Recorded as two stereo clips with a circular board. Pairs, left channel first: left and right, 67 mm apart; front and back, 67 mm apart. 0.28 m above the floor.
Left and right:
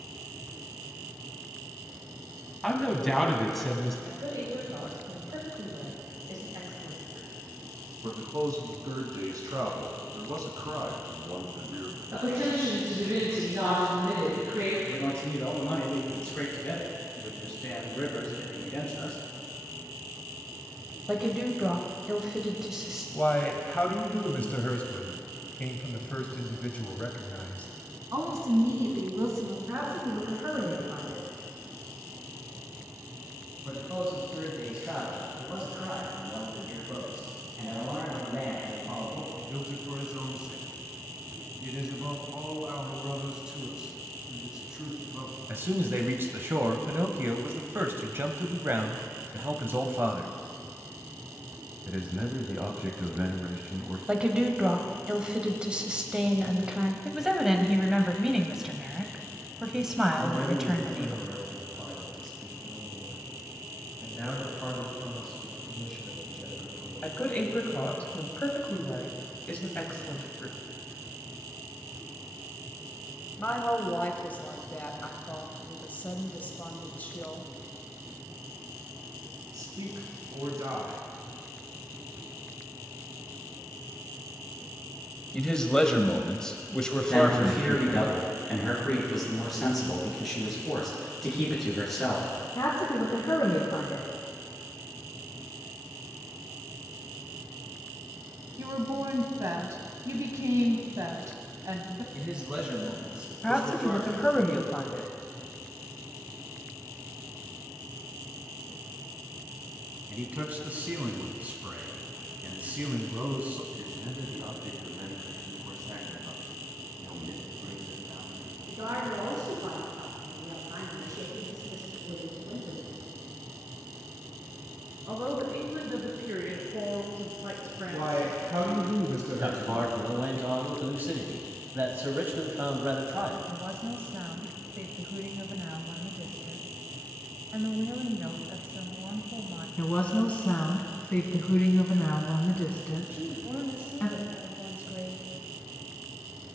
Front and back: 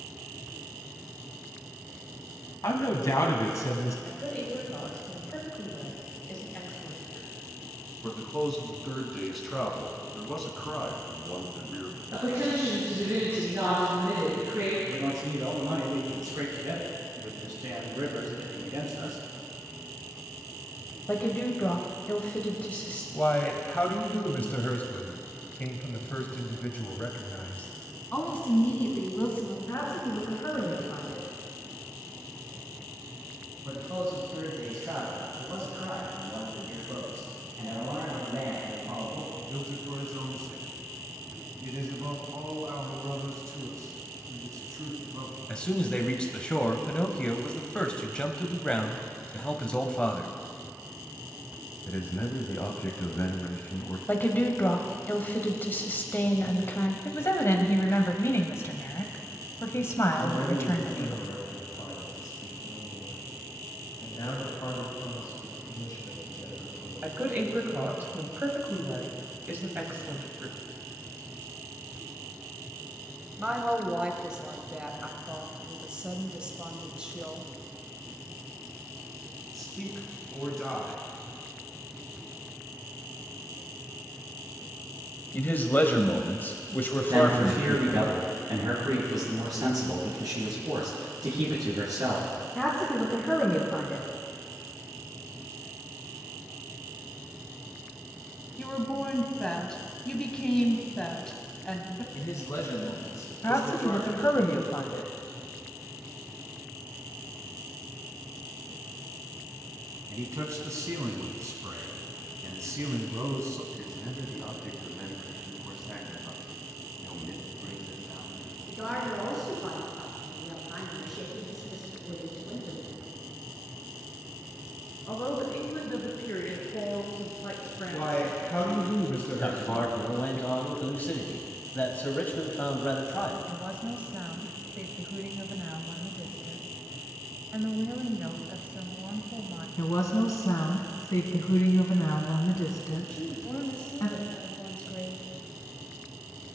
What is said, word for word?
I've no doubt of it, said Miss I put eight hundred dollars in a perfectly red, is an excellent return. For the close of the third day's travel, there was a cry from one of the rear Applications to Divinity not admitted. Create. We must need all the money we can scrape together. With this damn river sitting against us. Like a dewdrop, ill-fitted to sustain. Why, how do you do, Mister Hurstwood? Came from the first individual recognized. Almost immediately, Wilson will perhaps look at her when they find it. For the close of the third day's travel, there was a cry from one of the rear boats, and an alarm of a man had followed. Guilty for his own sake. It is above all our brothers to us, and its truth above. As soon as they reached the shore, Pinocchio was the first to jump to the ground to help his old father. It is never the object of veneration or... Like a dewdrop, ill-fitted to sustain unkind... It was evident he remembered meeting Mister Merrick, for he smiled and returned the needle. And now departed from us with the permission of the dead. A good apricot, when perfectly ripe, is an excellent fruit. My whole life was like that, I thought, with a sudden despondent chill. Speak or die. In his leisure moments, which were far from fear redoubled, and her grief was the more sensible because she was forced to keep it to herself. Perhaps if you look at her and you'll find it. You were born fat, you became fat, and in his leisure moments, perhaps if you look at her and you'll find it. And he touched the ceiling with the spray, and the ceiling rose so it is never the object of veneration or sacrifice. No myth brings it down. The gardener also finds something in real time when shaking his fist with his window. Although the England of the period forms and fights France. Why, how do you do, Mister Doctor Markle went on with lucidity that Sir Richmond found rather trying. There was no sound save the hooting of an owl in the distance, and the wailing note of some mournful march. There was no sound save the hooting of an owl in the distance, and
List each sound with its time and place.
2.6 s a man speaking: 5° left, 1.8 m
4.0 s a woman speaking: 75° right, 6 m
8.0 s a man speaking: 90° right, 2.5 m
12.1 s a woman speaking: 130° right, 4.5 m
14.9 s a man speaking: 160° left, 4 m
21.1 s a woman speaking: 15° right, 1.1 m
23.1 s a man speaking: 45° left, 1.5 m
28.1 s a woman speaking: 60° right, 2 m
29.7 s a woman speaking: 45° right, 4 m
33.6 s a man speaking: 150° right, 2.5 m
39.3 s a man speaking: 165° right, 2 m
45.5 s a man speaking: 65° right, 1.2 m
51.9 s a man speaking: 35° right, 1.2 m
54.1 s a woman speaking: 30° right, 1.2 m
57.0 s a woman speaking: 10° right, 1.3 m
60.1 s a man speaking: 5° right, 4 m
67.0 s a woman speaking: 140° left, 1.6 m
73.4 s a woman speaking: 120° left, 1.1 m
79.5 s a man speaking: 90° right, 3.5 m
85.3 s a man speaking: 25° left, 1.1 m
87.1 s a man speaking: straight behind, 4.5 m
92.5 s a woman speaking: 100° left, 1.8 m
98.6 s a woman speaking: 75° right, 1.6 m
102.1 s a man speaking: 20° right, 3 m
103.4 s a woman speaking: 20° left, 1.2 m
110.1 s a man speaking: 150° right, 1.8 m
113.7 s a man speaking: 95° right, 2 m
118.7 s a woman speaking: 90° right, 3 m
125.1 s a woman speaking: 50° right, 3.5 m
127.9 s a man speaking: 65° right, 3.5 m
129.4 s a man speaking: 50° right, 1.7 m
133.5 s a woman speaking: 125° right, 1.2 m
139.8 s a woman speaking: 25° left, 1.9 m
143.1 s a woman speaking: 55° right, 1.8 m